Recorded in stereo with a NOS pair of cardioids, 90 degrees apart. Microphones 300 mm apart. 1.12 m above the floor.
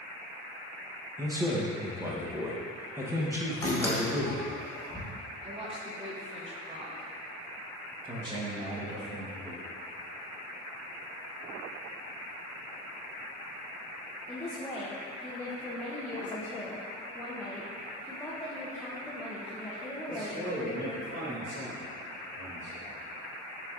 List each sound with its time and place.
1.2 s a man speaking: 10° right, 0.8 m
3.6 s a door slam: 10° left, 1.1 m
5.4 s a woman speaking: 20° right, 1.0 m
8.1 s a man speaking: 15° right, 1.1 m
14.3 s a woman speaking: 5° left, 0.6 m
20.1 s a man speaking: 55° right, 1.4 m